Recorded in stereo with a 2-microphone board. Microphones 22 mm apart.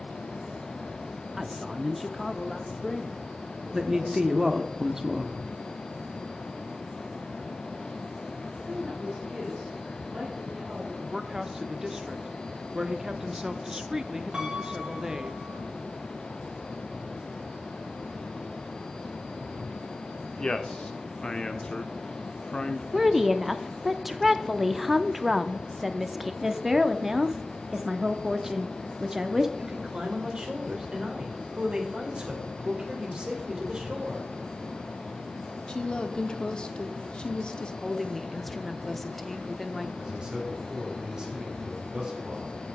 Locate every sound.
1.4 s a man speaking: 15° right (ahead or behind), 0.6 m; by 4.7 s 20° left (ahead or behind), 2 m
3.7 s a man speaking: 20° right (ahead or behind), 1.0 m
8.5 s a woman speaking: 35° right (ahead or behind), 4 m
11.0 s a woman speaking: 20° right (ahead or behind), 0.8 m
14.3 s a piano: 35° right (ahead or behind), 3 m
20.4 s a man speaking: 35° left (ahead or behind), 1.1 m
22.9 s a woman speaking: 5° right (ahead or behind), 0.7 m
26.4 s a woman speaking: 15° right (ahead or behind), 0.8 m
29.6 s a man speaking: 35° right (ahead or behind), 2.5 m
35.7 s a woman speaking: 40° left (ahead or behind), 1.0 m
37.8 s a woman speaking: 10° left (ahead or behind), 0.9 m
40.0 s a man speaking: 30° right (ahead or behind), 4 m